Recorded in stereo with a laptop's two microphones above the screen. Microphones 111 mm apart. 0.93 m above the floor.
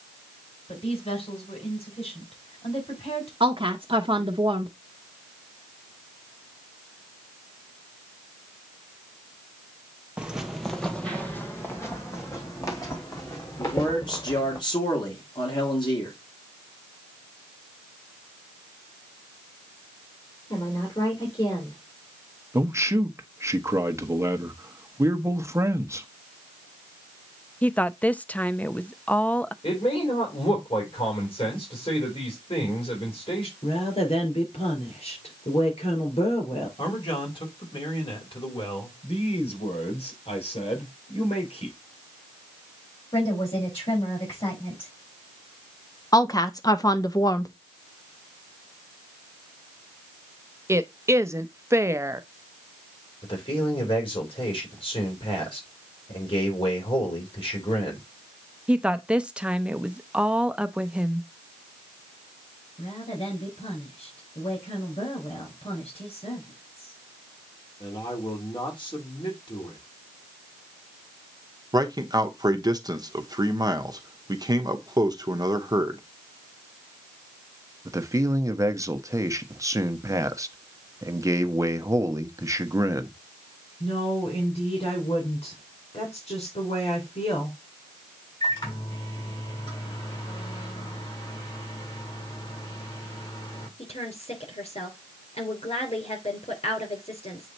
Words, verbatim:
But these vessels were insufficient, and they prepared. All cats are fond of warmth. The words jarred sorely on Helen's ear. Am I not right again? Don't shoot, she cried to the latter. We're both friends. He thought this time it was all... It may not look like common sense to say that these things have been stationed... Rather than be punished, the way Colonel Burwell... Farmer John took the marionette to the well. These words, I said, you may keep. Brenda was in a tremor of excitement. All cats are fond of warmth. It isn't fair. But the feeling of exultation soon passed, and gave way wholly to chagrin. He thought this time it was all up with him. Rather than be punished, the way Colonel Burwell punished his servants. And I will not submit to it. Striking out for a distance of three miles, we came up close to another herd. But the feeling of exultation soon passed, and gave way wholly to chagrin. No, indeed I wouldn't. That's just the way I feel. He turned sick at herself, and would gladly have been put out of existence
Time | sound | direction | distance
0.7 | a woman speaking | 65° left (ahead or behind) | 3.5 m
3.4 | a woman speaking | 55° right (ahead or behind) | 0.6 m
10.2 | footsteps | 10° right (ahead or behind) | 1.1 m
13.6 | a man speaking | 45° left (ahead or behind) | 2.5 m
20.5 | a woman speaking | 35° left (ahead or behind) | 3.5 m
22.5 | a man speaking | 30° right (ahead or behind) | 1.2 m
27.6 | a woman speaking | 15° left (ahead or behind) | 0.5 m
29.6 | a man speaking | 55° left (ahead or behind) | 3.5 m
33.6 | a woman speaking | 70° left (ahead or behind) | 3.5 m
36.8 | a man speaking | 50° left (ahead or behind) | 3.5 m
39.0 | a man speaking | 70° left (ahead or behind) | 4 m
43.1 | a woman speaking | 60° left (ahead or behind) | 5.5 m
46.1 | a woman speaking | 35° left (ahead or behind) | 0.7 m
50.7 | a woman speaking | 25° right (ahead or behind) | 0.5 m
53.2 | a man speaking | 55° left (ahead or behind) | 3.5 m
58.7 | a woman speaking | 10° right (ahead or behind) | 0.5 m
62.8 | a woman speaking | 70° left (ahead or behind) | 4.5 m
67.8 | a man speaking | 45° left (ahead or behind) | 3 m
71.7 | a man speaking | 40° right (ahead or behind) | 1.0 m
77.8 | a man speaking | 30° right (ahead or behind) | 1.0 m
83.8 | a woman speaking | 70° left (ahead or behind) | 3 m
88.4 | a microwave | 45° left (ahead or behind) | 4 m
93.8 | a woman speaking | 75° left (ahead or behind) | 3 m